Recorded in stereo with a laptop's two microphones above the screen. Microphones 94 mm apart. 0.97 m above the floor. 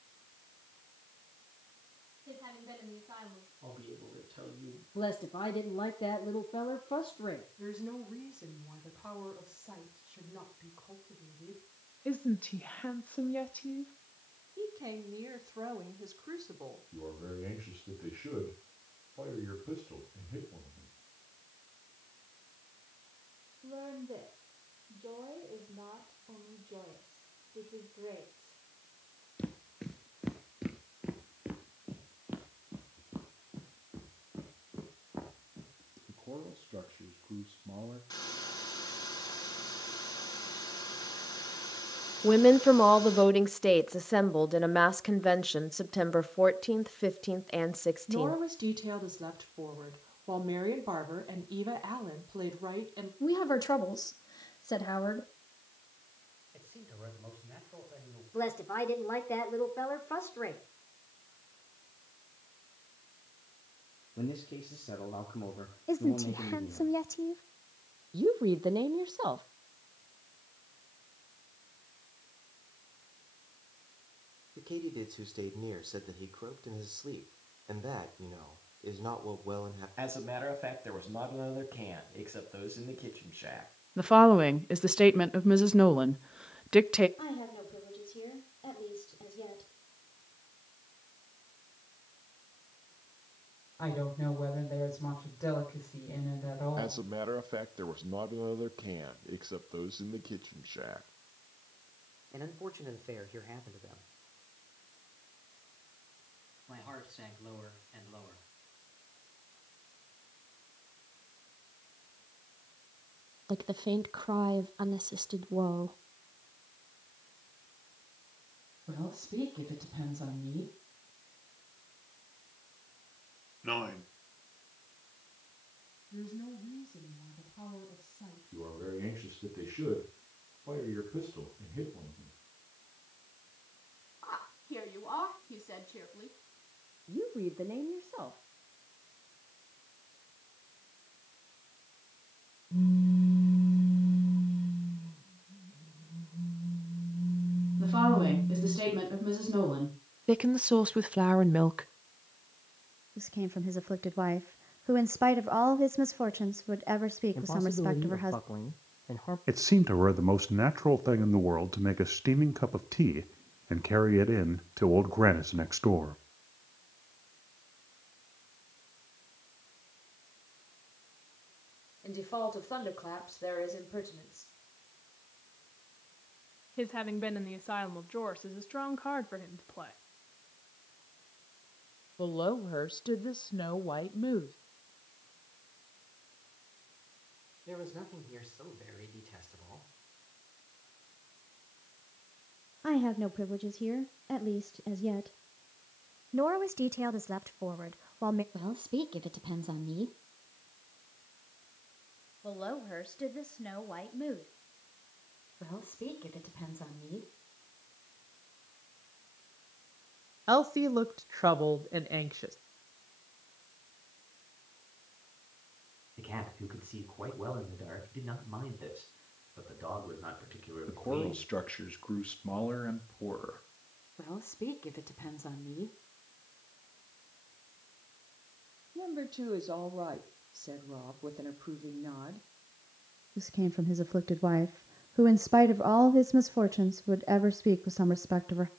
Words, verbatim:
His having been in the asylum. I'll be able to tell you. Blessed if I didn't like that little feller frustrate. There's no reason why the power of sight should not be cultivated. Isn't he handsome, Yetive? He came near throwing his crucible. You are very anxious that they should. Fire your pistol and hit one of them. Learn this. Joy is not only joyous, it is great. The coral structures grew smaller. Women from all the voting states assembled in a mass convention September fourteenth, fifteenth, and sixteenth. Nora was detailed as left forward, while Marion Barber and Eva Allen played right and... We have our troubles, said Howard. It seemed to her the most natural thing in the... Blessed if I didn't like that little feller frustrate. When this case is settled, I'll come over. Isn't he handsome, Yetive? You read the name yourself. The katydids who stayed near said that he croaked in his sleep, and that, you know, is not what well and happy. As a matter of fact, there was not another can, except those in the kitchen shack. The following is the statement of Missus Nolan. Dictate. I have no privileges here, at least as yet. I don't know whether there is much delicacy in it at all. As a matter of fact, there was not another can, except those in the kitchen shack. An unfortunate affair here happened to them. My heart sank lower and lower. Like the faint cry of unassisted woe. Well, speak if it depends on me. Nine. There's no reason why the power of sight... You are very anxious that they should. Fire your pistol and hit one of them. Ah, here you are, he said cheerfully. You read the name yourself. The following is the statement of Missus Nolan. Thicken the sauce with flour and milk. This came from his afflicted wife, who, in spite of all his misfortunes, would ever speak with some respect of her husband. It seemed to her the most natural thing in the world to make a steaming cup of tea and carry it in to old Grannis next door. In default of thunderclaps, there is impertinence. His having been in the asylum of Jorce is a strong card for him to play. Below her stood the snow-white moose. There was nothing here so very detestable. I have no privileges here, at least as yet. Nora was detailed as left forward, while Ma- Well, speak if it depends on me. Below her stood the snow-white moose. Well, speak if it depends on me. Elsie looked troubled and anxious. The cat, who could see quite well in the dark, did not mind this, but the dog was not particularly The coral pleased. structures grew smaller and poorer. Well, speak if it depends on me. Number two is all right, said Rob with an approving nod. This came from his afflicted wife, who, in spite of all his misfortunes, would ever speak with some respect of her.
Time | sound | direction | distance
2.3 | a woman speaking | 45° right (ahead or behind) | 10 m
3.6 | a man speaking | 85° right | 8 m
5.0 | a woman speaking | 65° left (ahead or behind) | 1.7 m
7.6 | a woman speaking | 10° right (ahead or behind) | 4.5 m
12.1 | a woman speaking | 15° left (ahead or behind) | 1.6 m
14.6 | a woman speaking | 45° right (ahead or behind) | 2.5 m
16.9 | a man speaking | 30° right (ahead or behind) | 7 m
23.6 | a woman speaking | 60° right (ahead or behind) | 3.5 m
29.4 | footsteps | 15° left (ahead or behind) | 0.9 m
36.1 | a man speaking | 70° right (ahead or behind) | 2.0 m
38.1 | a hiss | 45° left (ahead or behind) | 7 m
42.2 | a woman speaking | 5° left (ahead or behind) | 0.9 m
48.1 | a woman speaking | 55° right (ahead or behind) | 2.5 m
53.2 | a woman speaking | 45° left (ahead or behind) | 2.0 m
56.5 | a man speaking | 25° right (ahead or behind) | 6 m
58.3 | a woman speaking | 30° left (ahead or behind) | 3.5 m
64.2 | a man speaking | 65° left (ahead or behind) | 2.5 m
65.9 | a woman speaking | 35° left (ahead or behind) | 0.6 m
68.1 | a woman speaking | 50° right (ahead or behind) | 0.6 m
74.6 | a man speaking | 55° right (ahead or behind) | 2.5 m
80.0 | a man speaking | 25° right (ahead or behind) | 5 m
84.0 | a woman speaking | 10° right (ahead or behind) | 0.8 m
87.2 | a woman speaking | 70° left (ahead or behind) | 4 m
93.8 | a woman speaking | 30° left (ahead or behind) | 3.5 m
96.8 | a man speaking | 50° right (ahead or behind) | 1.1 m
102.3 | a man speaking | 35° right (ahead or behind) | 3 m
106.7 | a man speaking | 10° right (ahead or behind) | 8.5 m
113.5 | a woman speaking | 50° right (ahead or behind) | 0.6 m
118.9 | a woman speaking | 55° right (ahead or behind) | 4.5 m
123.6 | a man speaking | centre (ahead or behind) | 1.5 m
126.1 | a woman speaking | 50° left (ahead or behind) | 7.5 m
128.5 | a man speaking | 30° right (ahead or behind) | 8.5 m
134.2 | a woman speaking | 30° left (ahead or behind) | 7 m
137.1 | a woman speaking | 25° right (ahead or behind) | 1.3 m
142.7 | a pop | 5° left (ahead or behind) | 1.1 m
147.8 | a woman speaking | 55° right (ahead or behind) | 9.5 m
150.3 | a woman speaking | 15° right (ahead or behind) | 0.7 m
153.2 | a woman speaking | 30° right (ahead or behind) | 0.8 m
157.3 | a man speaking | 35° left (ahead or behind) | 0.7 m
159.5 | a man speaking | 35° right (ahead or behind) | 0.9 m
172.0 | a woman speaking | 35° left (ahead or behind) | 5.5 m
176.8 | a woman speaking | 15° left (ahead or behind) | 1.3 m
182.2 | a woman speaking | 55° left (ahead or behind) | 0.7 m
187.7 | a man speaking | 15° right (ahead or behind) | 4 m
192.8 | a woman speaking | centre (ahead or behind) | 0.6 m
196.3 | a woman speaking | 30° right (ahead or behind) | 0.5 m
198.5 | a woman speaking | 60° right (ahead or behind) | 1.2 m
202.4 | a woman speaking | 10° left (ahead or behind) | 1.3 m
205.6 | a woman speaking | 20° left (ahead or behind) | 5 m
210.5 | a woman speaking | 40° right (ahead or behind) | 0.5 m
216.2 | a man speaking | 20° right (ahead or behind) | 8.5 m
220.9 | a man speaking | 10° left (ahead or behind) | 1.8 m
224.2 | a woman speaking | 30° left (ahead or behind) | 2.5 m
228.9 | a woman speaking | 45° right (ahead or behind) | 2.0 m
233.4 | a woman speaking | 35° right (ahead or behind) | 0.6 m